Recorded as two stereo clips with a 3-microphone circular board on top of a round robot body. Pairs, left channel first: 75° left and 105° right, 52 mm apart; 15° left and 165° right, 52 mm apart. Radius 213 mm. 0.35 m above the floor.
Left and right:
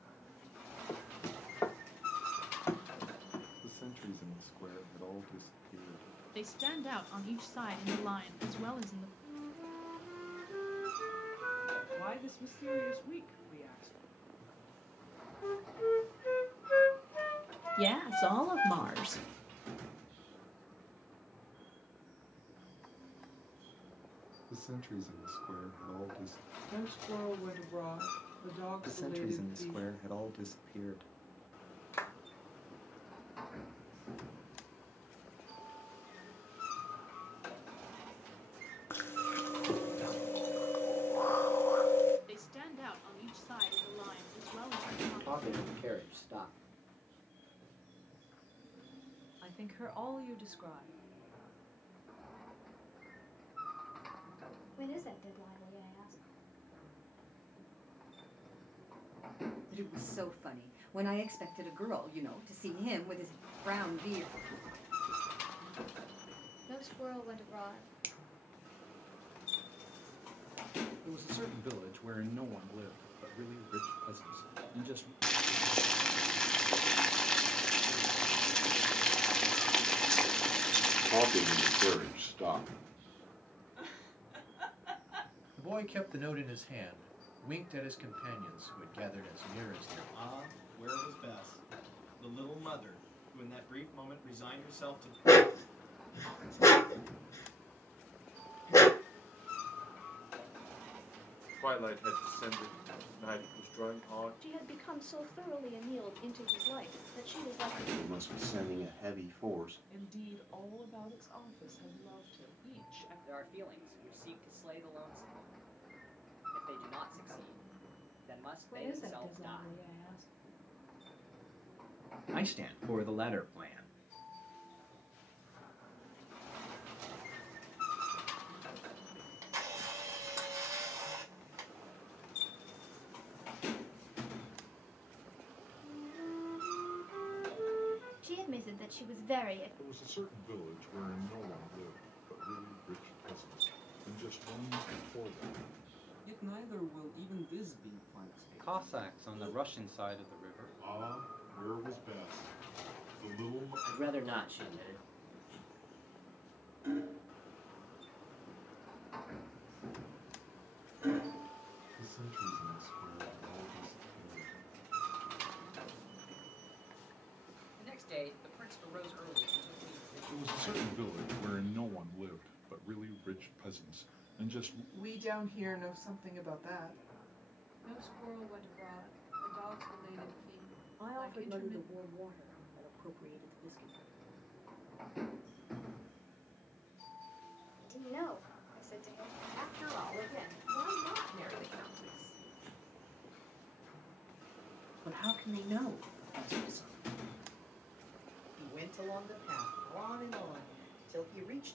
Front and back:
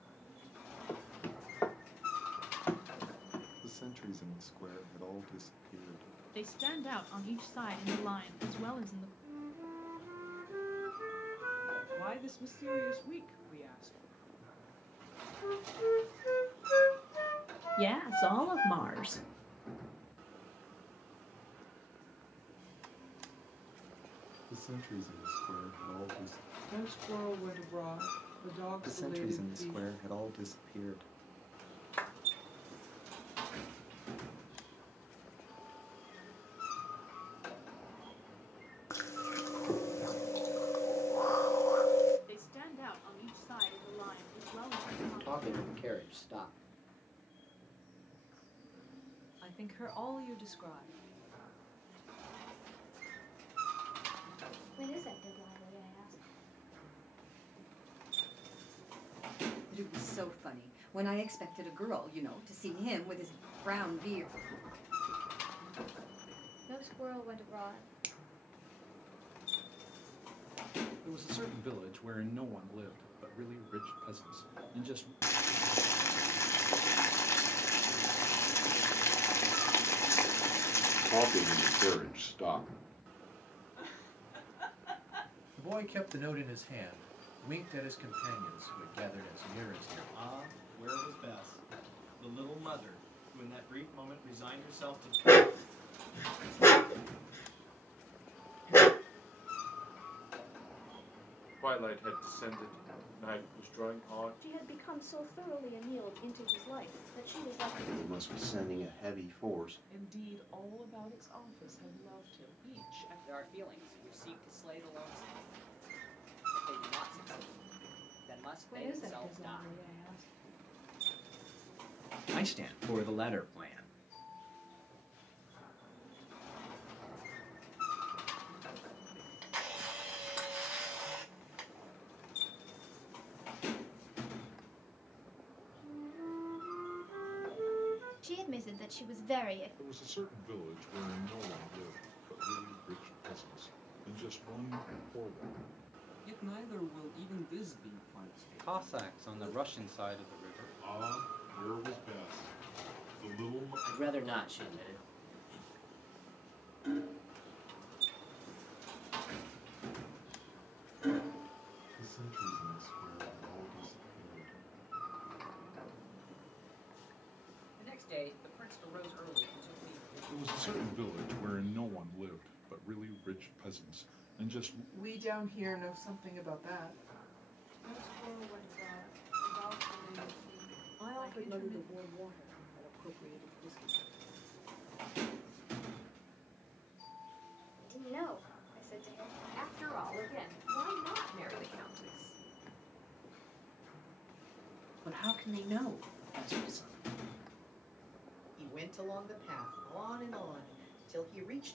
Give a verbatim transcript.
The sentries in the square had all disappeared. They stand out on each side in the line, as well as in the... Why this mysterious week, we asked. Yeah, it's all of Mars. The sentries in the square had all disappeared. No squirrel went abroad. The dogs The sentries in the feet. square had all disappeared. They stand out on each side of the line, as well as in the talking at the carriage. Stop. I think her all you describe. When is that deadline, may I ask? It was so funny. When I expected a girl, you know, to see him with his brown beard. No squirrel went abroad. There was a certain village wherein no one lived, but really rich peasants, and just... Talking in the carriage stopped. The boy kept the note in his hand, winked at his companions who had gathered as near as their... Ah, where was Bess? The little mother, who in that brief moment resigned herself to... Twilight had descended. Night was drawing on. She had become so thoroughly annealed into his life that she was like... They must be sending a heavy force. Indeed, all about its office had loved him, each... There are feelings which seek to slay the lonesome one. If they do not succeed, then must they themselves die. May I ask? I stand for the latter plan. She admitted that she was very... There was a certain village wherein no one lived, but really rich peasants, and just one poor one. Yet neither will even this be the final stage. Cossacks on the Russian side of the river. Ah, where was Bess? The little... I'd rather not, she admitted. The sentries in the square had all disappeared. The next day, the prince arose early and took leave of his... There was a certain village wherein no one lived, but really rich peasants, and just... We down here know something about that. No squirrel went abroad. The dog's belated feet. I offered Mother the warm water and appropriated the biscuit. I didn't know, I said to him. After all, again, why not marry the Countess? But how can they know? Asked Pisano. He went along the path, on and on, till he reached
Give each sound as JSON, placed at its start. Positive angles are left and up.
{"t": 0.9, "sound": "knocking", "azimuth_deg": 55, "distance_m": 0.7}
{"t": 3.6, "sound": "a man speaking", "azimuth_deg": 80, "distance_m": 0.8}
{"t": 6.3, "sound": "a woman speaking", "azimuth_deg": -15, "distance_m": 0.9}
{"t": 9.2, "sound": "a flute", "azimuth_deg": 170, "distance_m": 1.1}
{"t": 12.0, "sound": "a woman speaking", "azimuth_deg": 65, "distance_m": 1.2}
{"t": 15.4, "sound": "a flute", "azimuth_deg": 20, "distance_m": 0.6}
{"t": 17.8, "sound": "a woman speaking", "azimuth_deg": -20, "distance_m": 1.0}
{"t": 24.5, "sound": "a man speaking", "azimuth_deg": -160, "distance_m": 1.4}
{"t": 26.7, "sound": "a woman speaking", "azimuth_deg": 70, "distance_m": 1.6}
{"t": 28.9, "sound": "a man speaking", "azimuth_deg": 120, "distance_m": 0.9}
{"t": 31.9, "sound": "a clap", "azimuth_deg": 55, "distance_m": 0.9}
{"t": 38.9, "sound": "chewing", "azimuth_deg": 35, "distance_m": 0.6}
{"t": 42.3, "sound": "a woman speaking", "azimuth_deg": -15, "distance_m": 1.1}
{"t": 45.1, "sound": "a man speaking", "azimuth_deg": -75, "distance_m": 1.4}
{"t": 49.4, "sound": "a woman speaking", "azimuth_deg": -55, "distance_m": 1.0}
{"t": 54.8, "sound": "a woman speaking", "azimuth_deg": 75, "distance_m": 1.6}
{"t": 59.7, "sound": "a woman speaking", "azimuth_deg": -110, "distance_m": 1.1}
{"t": 64.3, "sound": "a thud", "azimuth_deg": -80, "distance_m": 0.7}
{"t": 66.7, "sound": "a woman speaking", "azimuth_deg": 160, "distance_m": 1.1}
{"t": 68.0, "sound": "a finger snap", "azimuth_deg": -120, "distance_m": 0.7}
{"t": 71.0, "sound": "a man speaking", "azimuth_deg": -110, "distance_m": 1.0}
{"t": 75.2, "sound": "boiling", "azimuth_deg": 0, "distance_m": 0.7}
{"t": 81.0, "sound": "a man speaking", "azimuth_deg": -50, "distance_m": 1.3}
{"t": 83.8, "sound": "a giggle", "azimuth_deg": -30, "distance_m": 1.0}
{"t": 85.6, "sound": "a man speaking", "azimuth_deg": -155, "distance_m": 1.2}
{"t": 90.1, "sound": "a man speaking", "azimuth_deg": 135, "distance_m": 1.9}
{"t": 95.2, "sound": "a dog barking", "azimuth_deg": 60, "distance_m": 0.6}
{"t": 101.6, "sound": "a man speaking", "azimuth_deg": 50, "distance_m": 1.4}
{"t": 104.4, "sound": "a woman speaking", "azimuth_deg": 10, "distance_m": 1.1}
{"t": 108.0, "sound": "a man speaking", "azimuth_deg": -95, "distance_m": 1.1}
{"t": 109.9, "sound": "a woman speaking", "azimuth_deg": 125, "distance_m": 1.4}
{"t": 113.2, "sound": "a man speaking", "azimuth_deg": -100, "distance_m": 1.3}
{"t": 118.7, "sound": "a woman speaking", "azimuth_deg": 80, "distance_m": 1.6}
{"t": 122.3, "sound": "a man speaking", "azimuth_deg": -80, "distance_m": 1.1}
{"t": 129.2, "sound": "a camera shutter", "azimuth_deg": -95, "distance_m": 0.7}
{"t": 135.8, "sound": "a flute", "azimuth_deg": 155, "distance_m": 0.7}
{"t": 138.2, "sound": "a woman speaking", "azimuth_deg": -70, "distance_m": 1.3}
{"t": 139.8, "sound": "a man speaking", "azimuth_deg": 115, "distance_m": 1.3}
{"t": 146.2, "sound": "a man speaking", "azimuth_deg": -70, "distance_m": 1.7}
{"t": 148.5, "sound": "a man speaking", "azimuth_deg": -125, "distance_m": 0.9}
{"t": 150.8, "sound": "a man speaking", "azimuth_deg": -100, "distance_m": 2.0}
{"t": 153.8, "sound": "a man speaking", "azimuth_deg": -80, "distance_m": 1.2}
{"t": 156.8, "sound": "hammering", "azimuth_deg": -80, "distance_m": 1.7}
{"t": 162.0, "sound": "a man speaking", "azimuth_deg": -50, "distance_m": 1.9}
{"t": 167.8, "sound": "a man speaking", "azimuth_deg": -15, "distance_m": 1.5}
{"t": 170.3, "sound": "a man speaking", "azimuth_deg": -130, "distance_m": 0.9}
{"t": 174.9, "sound": "a woman speaking", "azimuth_deg": -150, "distance_m": 1.3}
{"t": 177.8, "sound": "a woman speaking", "azimuth_deg": -35, "distance_m": 1.6}
{"t": 181.0, "sound": "a woman speaking", "azimuth_deg": -95, "distance_m": 1.2}
{"t": 187.8, "sound": "a woman speaking", "azimuth_deg": 65, "distance_m": 1.5}
{"t": 189.6, "sound": "a woman speaking", "azimuth_deg": -80, "distance_m": 1.8}
{"t": 195.1, "sound": "a man speaking", "azimuth_deg": -90, "distance_m": 1.4}
{"t": 198.6, "sound": "a man speaking", "azimuth_deg": -90, "distance_m": 1.8}